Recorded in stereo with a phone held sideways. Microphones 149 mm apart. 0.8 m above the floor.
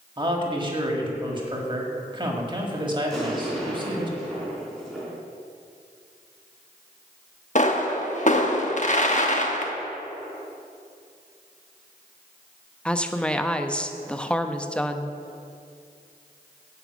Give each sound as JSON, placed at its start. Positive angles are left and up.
{"t": 0.2, "sound": "a man speaking", "side_deg": -30, "distance_m": 1.8}
{"t": 3.1, "sound": "an explosion", "side_deg": 0, "distance_m": 3.5}
{"t": 7.5, "sound": "a pop", "side_deg": 50, "distance_m": 0.9}
{"t": 12.8, "sound": "a woman speaking", "side_deg": 5, "distance_m": 0.6}